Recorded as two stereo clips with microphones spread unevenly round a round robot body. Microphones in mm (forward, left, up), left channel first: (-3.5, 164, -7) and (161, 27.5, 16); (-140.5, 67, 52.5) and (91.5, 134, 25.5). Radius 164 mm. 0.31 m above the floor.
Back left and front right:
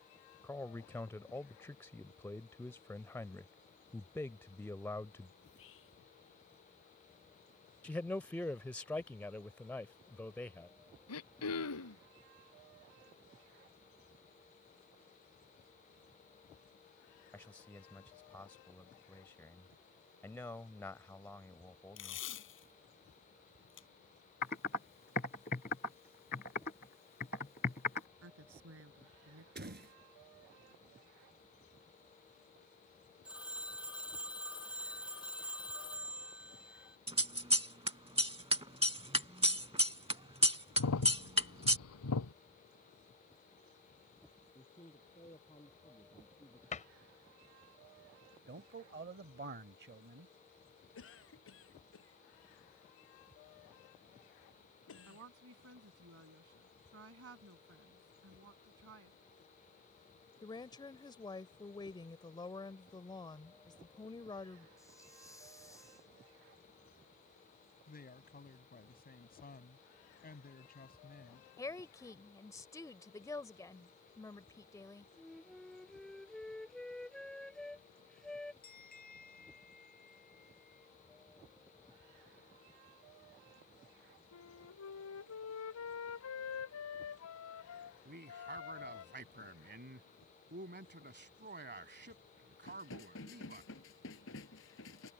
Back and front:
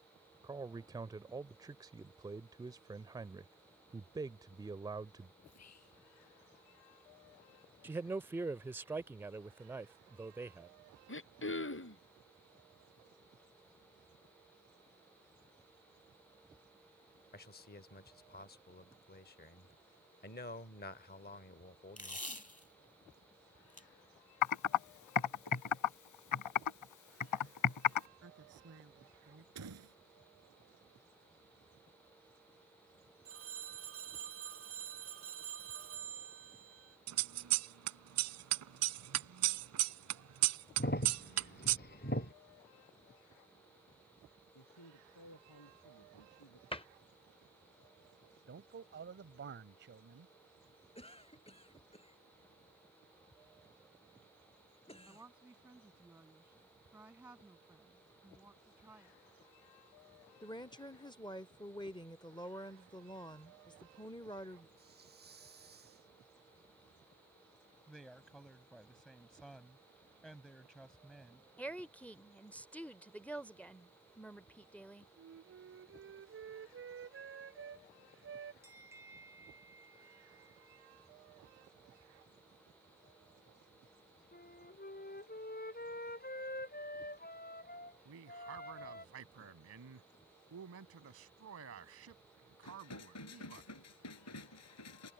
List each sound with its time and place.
0.4 s a man speaking: 75° left
5.4 s whispering: 170° right
7.8 s a man speaking: 75° left
11.1 s throat clearing: 160° left
17.3 s a man speaking: 155° right
22.0 s tape being pulled: 135° left
24.4 s typing on a keyboard: 155° right
28.2 s a woman speaking: 35° right
29.6 s a door slam: straight ahead
33.2 s a phone ringing: 45° left
37.1 s scissors: 25° left
40.8 s a crack: 150° left
44.5 s a man speaking: 145° right
46.7 s a cupboard door: 130° left
48.5 s a man speaking: 10° right
51.0 s a cough: 130° left
55.1 s a woman speaking: 65° right
60.4 s a woman speaking: 135° left
64.8 s a hiss: 65° left
67.9 s a woman speaking: 105° left
71.6 s a woman speaking: 105° left
75.2 s a flute: 55° left
78.6 s a bell: 95° left
84.3 s a flute: 145° left
88.0 s a man speaking: 5° right
92.6 s dishes clattering: 175° right